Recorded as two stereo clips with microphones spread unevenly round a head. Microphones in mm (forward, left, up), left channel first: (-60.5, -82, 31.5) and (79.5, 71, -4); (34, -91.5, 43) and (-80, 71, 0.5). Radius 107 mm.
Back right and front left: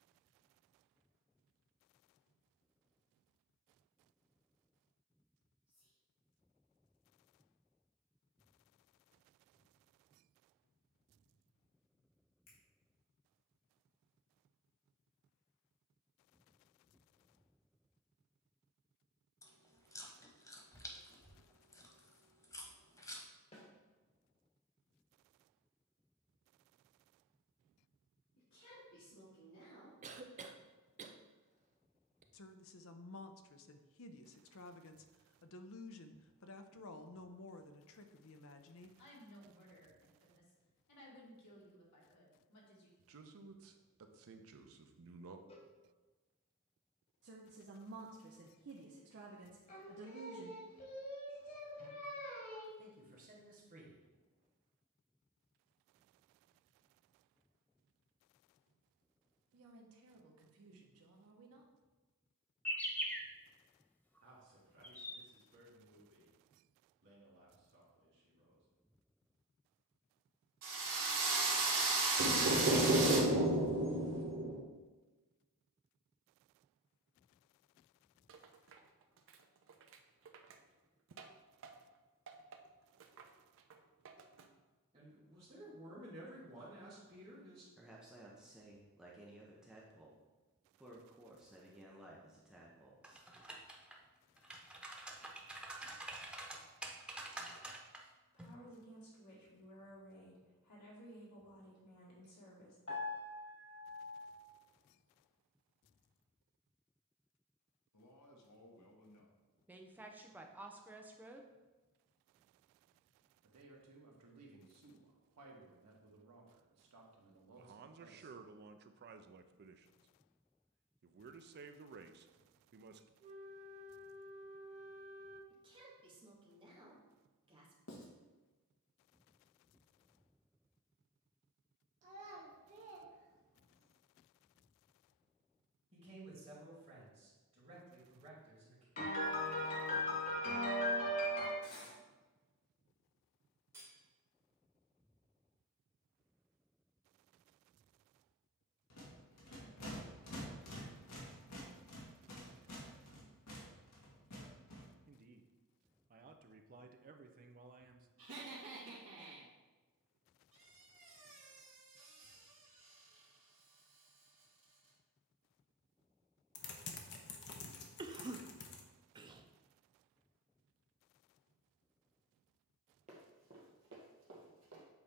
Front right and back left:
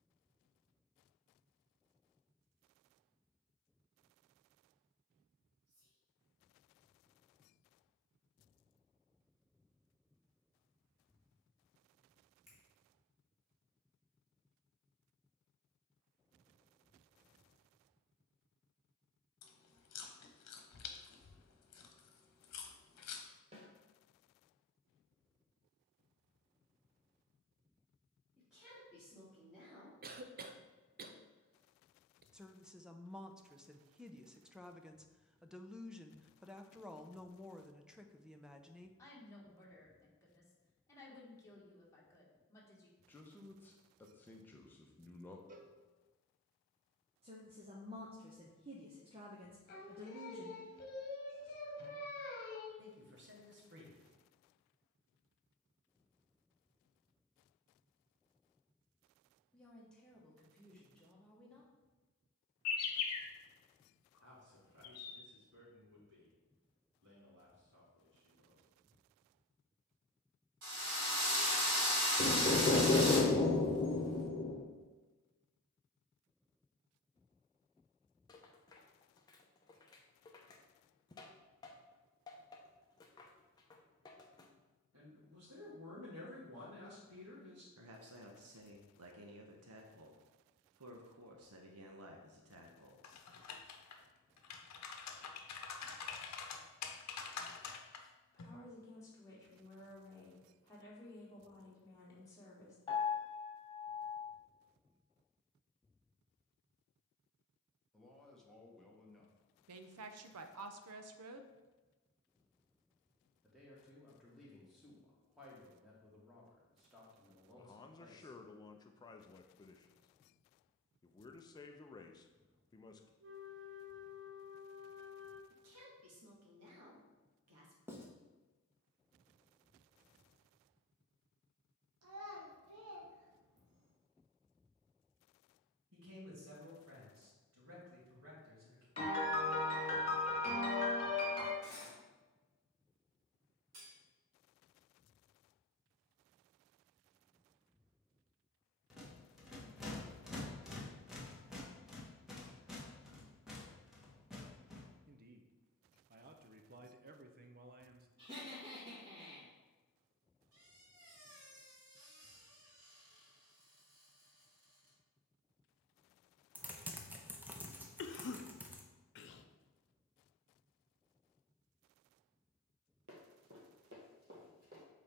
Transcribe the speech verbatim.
Smoking now. Sir, this is a monstrous and hideous extravagance, a delusion, but after all, no more than a trick of the imagination. I am no murderer, thank goodness, and I wouldn't kill you if I could, much as you... Jesuits at Saint Joseph knew not that. Sir, this is a monstrous and hideous extravagance, a delusion. Thank you for setting us free. We are in terrible confusion, John, are we not? How surprised Missus Burton would be. Lena laughed softly as she rose. And was there a worm in every one? Asked Peter. His... Perhaps I ought to say, like any other tadpole. For of course I began life as a tadpole. Powers against which we were arrayed had every able-bodied man in service. The law is all well enough. Manufactured by Oscar S. Road? A day or two after leaving Sula, Whitey met with a robber and stopped him in the lowest. Hans are sure to launch reprisal expeditions. If we're to save the race, we must... Can't be smoking now. Gasp. He came with several friends, directly from rectors in the to reply to everything while I am...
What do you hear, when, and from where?
5.7 s whispering: 135° left, 1.8 m
12.5 s a finger snap: 145° right, 3 m
19.4 s chewing: 55° right, 1.0 m
23.5 s a snare drum: 170° right, 1.4 m
28.4 s a woman speaking: 145° right, 3 m
30.0 s a cough: 95° left, 0.7 m
32.3 s a woman speaking: 145° right, 0.6 m
39.0 s a woman speaking: 130° right, 2.0 m
43.0 s a man speaking: 25° left, 0.7 m
45.5 s a cowbell: straight behind, 0.6 m
47.2 s a woman speaking: 70° left, 0.8 m
49.7 s singing: 90° right, 1.3 m
52.8 s a man speaking: 95° left, 1.6 m
59.5 s a woman speaking: 30° left, 1.2 m
62.6 s a bird: 50° right, 0.9 m
64.2 s a man speaking: 85° left, 2 m
70.6 s a drill: 100° left, 3 m
72.2 s knocking: 15° left, 1.3 m
78.3 s a rattle: 15° left, 0.6 m
84.9 s a man speaking: 115° left, 2.0 m
87.8 s a man speaking: 140° left, 0.8 m
93.0 s typing on a keyboard: 40° right, 0.8 m
98.3 s a woman speaking: 130° right, 1.9 m
102.9 s a piano: 120° right, 2 m
107.9 s a man speaking: 145° right, 1.4 m
109.7 s a woman speaking: 130° left, 0.7 m
113.4 s a man speaking: 35° left, 1.5 m
117.5 s a man speaking: 20° left, 0.5 m
123.2 s a flute: 105° left, 0.9 m
125.5 s a woman speaking: 115° left, 1.9 m
127.9 s writing: 150° right, 1.2 m
132.0 s a child speaking: 110° left, 0.9 m
135.9 s a man speaking: 105° left, 3 m
139.0 s a piano: 105° right, 2.0 m
141.6 s cutlery clinking: 145° right, 3 m
143.7 s cutlery clinking: 130° left, 2.5 m
148.9 s a rattle: 145° right, 1.7 m
155.1 s a man speaking: 90° left, 0.7 m
158.2 s laughter: 65° left, 1.9 m
160.5 s a squeak: 105° left, 3 m
166.6 s typing on a keyboard: 145° right, 0.7 m
168.0 s a cough: 15° right, 0.6 m
173.1 s running footsteps: 105° left, 1.9 m; by 174.8 s 70° left, 3 m